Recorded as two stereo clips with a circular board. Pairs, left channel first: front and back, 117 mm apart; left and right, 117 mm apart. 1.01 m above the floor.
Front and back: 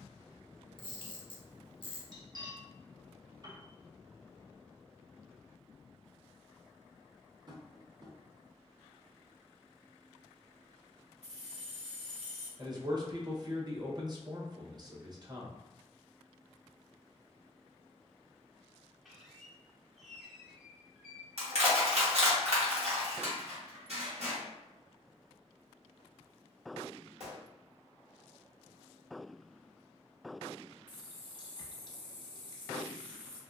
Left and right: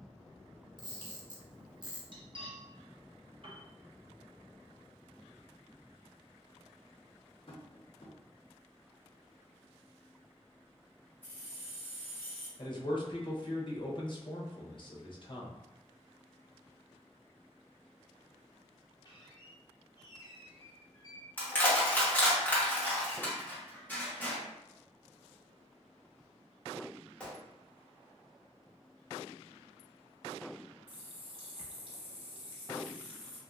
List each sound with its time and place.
0.8 s a camera shutter: 40° right, 0.8 m
2.1 s cutlery clinking: 130° right, 0.7 m
3.4 s a piano: 125° right, 0.6 m
7.5 s tapping: 125° left, 0.6 m
11.2 s keys jangling: 165° left, 1.1 m
12.6 s a man speaking: 130° left, 0.7 m
19.1 s a squeak: 100° left, 1.0 m
21.4 s crushing: 165° left, 1.1 m
27.2 s a gunshot: 170° left, 1.1 m
30.9 s a running tap: 55° right, 0.9 m